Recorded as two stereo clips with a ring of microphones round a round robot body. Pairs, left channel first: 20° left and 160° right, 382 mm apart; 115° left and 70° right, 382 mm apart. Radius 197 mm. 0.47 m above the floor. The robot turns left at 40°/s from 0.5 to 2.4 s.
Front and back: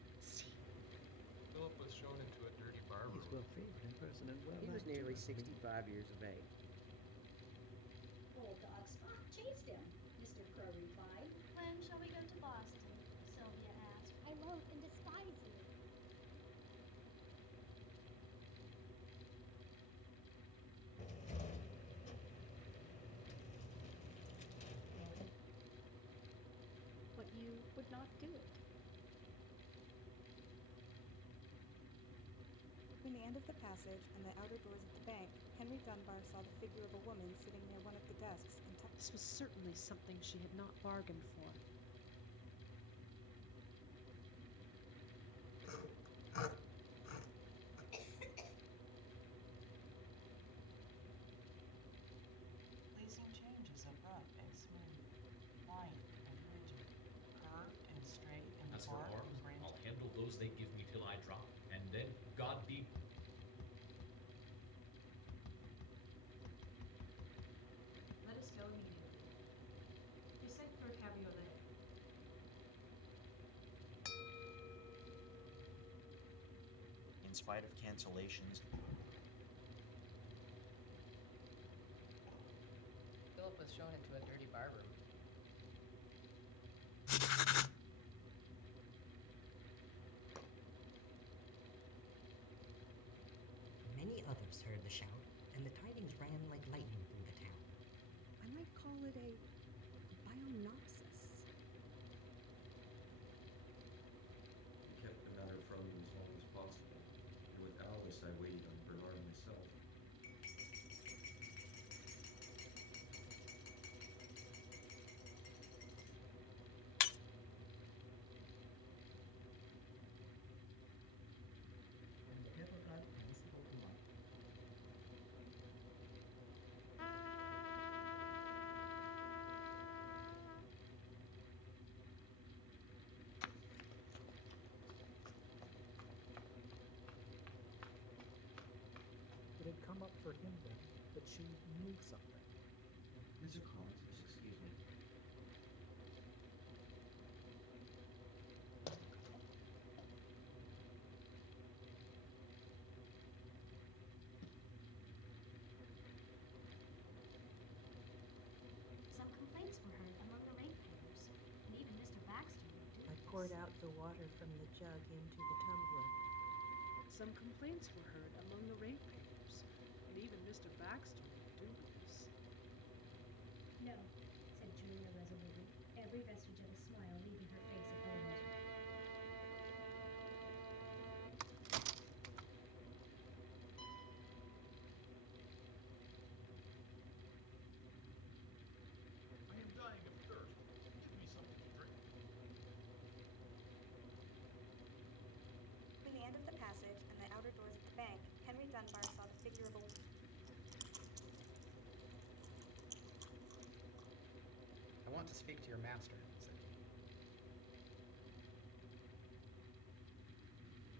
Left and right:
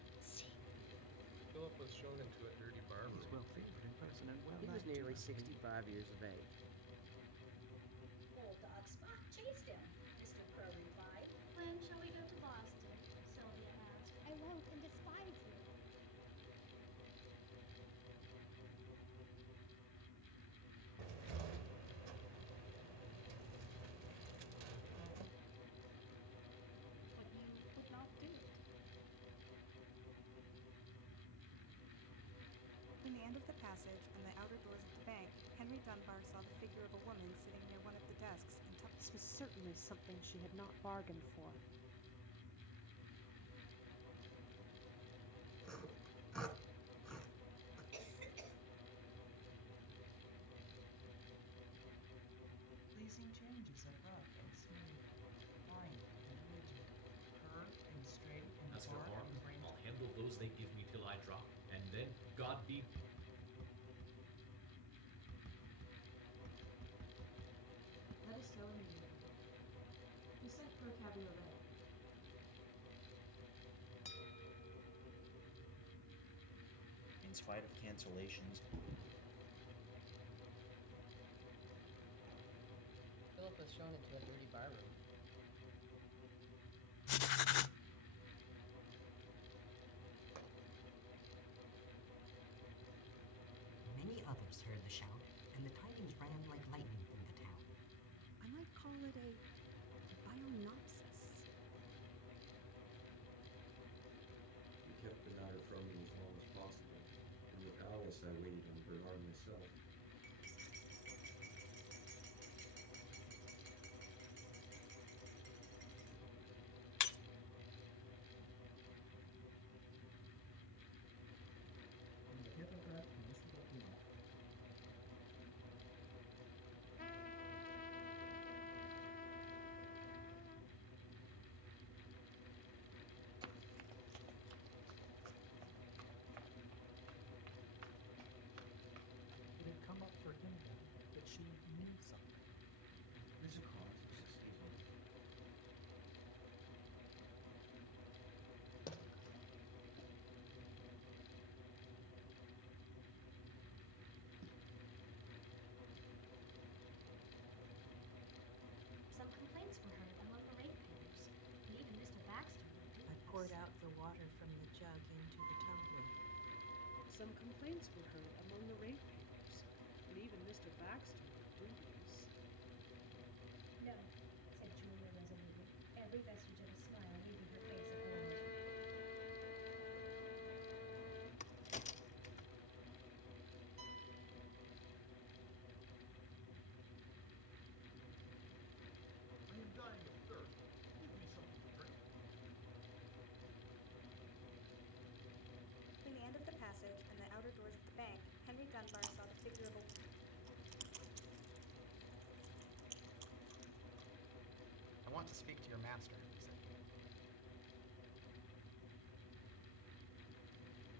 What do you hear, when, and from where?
0.2 s whispering: 175° left, 0.9 m; by 0.6 s 170° left, 0.9 m
1.5 s a man speaking: 20° left, 2.5 m; by 3.5 s 15° right, 2.5 m
3.1 s a man speaking: 45° right, 1.3 m
4.6 s a man speaking: 105° right, 1.0 m
8.3 s a woman speaking: 55° right, 9.5 m
11.5 s a woman speaking: 15° right, 4 m
14.2 s a woman speaking: 150° left, 1.3 m
21.0 s a cupboard door: 50° right, 1.1 m
27.2 s a woman speaking: 110° left, 1.7 m
33.0 s a woman speaking: 50° right, 0.9 m
39.0 s a woman speaking: 35° left, 0.7 m
45.6 s sawing: 25° left, 3.5 m
47.9 s a cough: 5° right, 5 m
53.0 s a woman speaking: 175° left, 2.5 m
58.7 s a man speaking: 10° right, 9 m
63.0 s tapping: 5° right, 1.0 m
68.2 s a woman speaking: 30° left, 6.5 m
74.0 s a bell: 40° left, 1.1 m
77.2 s a man speaking: 45° left, 2 m
78.7 s a thud: straight ahead, 5 m
83.4 s a man speaking: 10° left, 2.5 m
87.1 s writing: 75° left, 0.5 m
90.3 s a pop: 70° right, 9.5 m
93.8 s a man speaking: 90° left, 2.5 m
98.4 s a woman speaking: 105° right, 0.8 m
104.8 s a man speaking: straight ahead, 6 m
110.2 s cutlery clinking: 5° right, 4.5 m
117.0 s breaking glass: 65° left, 1.0 m
122.3 s a man speaking: 55° left, 5 m
127.0 s a trumpet: 55° left, 0.8 m
133.4 s running footsteps: 10° left, 0.6 m; by 139.4 s 65° right, 6.5 m
139.6 s a man speaking: 105° left, 1.5 m
143.4 s a man speaking: 45° right, 6.5 m
148.9 s a splash: 45° left, 4 m
154.4 s footsteps: 20° right, 4.5 m
159.1 s a woman speaking: 25° right, 4.5 m
163.1 s a woman speaking: 75° right, 2 m
165.4 s a flute: 50° right, 8 m
167.1 s a woman speaking: 60° left, 1.4 m
173.8 s a woman speaking: 45° right, 9.5 m
177.5 s a violin: 175° left, 2.5 m
181.4 s a crack: straight behind, 0.5 m
183.8 s a piano: 55° right, 7.5 m
189.5 s a man speaking: 30° left, 5.5 m
196.1 s a woman speaking: 170° left, 2.5 m
198.9 s chewing: 75° right, 4 m
205.1 s a man speaking: 95° right, 2.5 m